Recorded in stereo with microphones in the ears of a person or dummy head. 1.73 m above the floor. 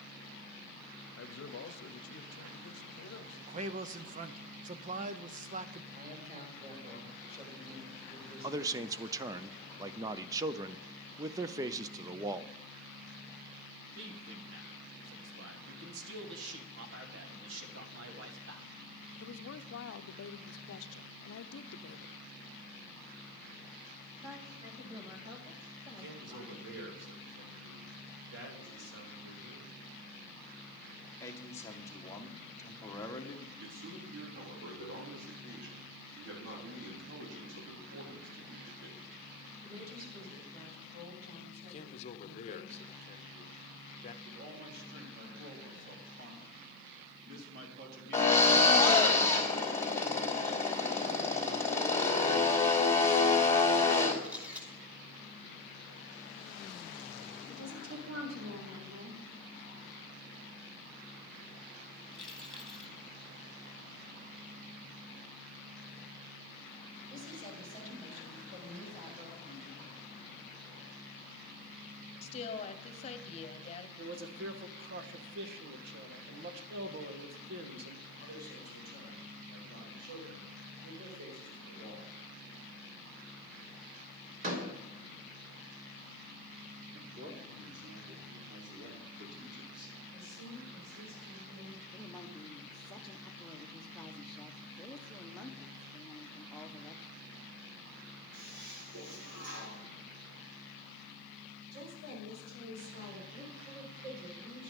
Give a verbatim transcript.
I observe also that you have tried this potatoes. Huevos in front, supplied with slack. Other saints were turned, like naughty children, with their faces to the wall. Do you think now, said the scribe, you can steal the sheep off our bed and ship it off my wife's back? It was worthwhile debating this question, and I did debate it. But I could no more help us. That was in seventeen. eighteen seventy-one, temporarily. It soon appeared, however, that on this occasion, we have not any intelligence of the performance to communicate. Villagers believe that old times have... Camp is over there, said the Captain. That with all my strength, I roll myself upon it. This my clutch again. Still, at this idea, that there was a fearful crush of fish in each other, and much elbowing with fins, and other saints returned, like naughty children, with their faces to the wall. There might be such an uproar with his cries and shouts. Very few monkeys running from all directions. Just then, Miss Terry spied a blue-colored figure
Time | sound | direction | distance
1.1 | a man speaking | 75° left (ahead or behind) | 0.9 m
3.4 | a man speaking | 40° right (ahead or behind) | 0.7 m
5.9 | a man speaking | 45° right (ahead or behind) | 6.5 m
8.4 | a man speaking | 20° right (ahead or behind) | 0.5 m
13.9 | a man speaking | 80° right | 1.6 m
19.2 | a woman speaking | 70° left (ahead or behind) | 0.6 m
24.2 | a woman speaking | 25° right (ahead or behind) | 1.7 m
26.0 | a man speaking | 70° right (ahead or behind) | 3 m
31.2 | a man speaking | 15° left (ahead or behind) | 1.3 m
33.6 | a man speaking | 70° right (ahead or behind) | 4 m
39.6 | a woman speaking | 55° right (ahead or behind) | 6 m
41.7 | a man speaking | 40° left (ahead or behind) | 0.8 m
44.2 | a man speaking | 60° right (ahead or behind) | 3.5 m
48.1 | a drill | 15° left (ahead or behind) | 2.5 m
54.2 | a camera shutter | 10° right (ahead or behind) | 3 m
57.5 | a woman speaking | 75° right (ahead or behind) | 4 m
62.1 | keys jangling | 5° left (ahead or behind) | 2.5 m
67.1 | a woman speaking | 50° right (ahead or behind) | 6 m
72.2 | a woman speaking | 35° left (ahead or behind) | 1.1 m
74.0 | a man speaking | 55° right (ahead or behind) | 1.2 m
78.2 | a man speaking | 55° right (ahead or behind) | 5.5 m
84.4 | a door slam | 45° right (ahead or behind) | 3 m
86.9 | a man speaking | 65° right (ahead or behind) | 4 m
90.1 | a woman speaking | 65° right (ahead or behind) | 7 m
91.9 | a woman speaking | 5° left (ahead or behind) | 0.9 m
98.3 | a toilet flushing | 65° right (ahead or behind) | 7 m
101.7 | a woman speaking | 70° right (ahead or behind) | 6.5 m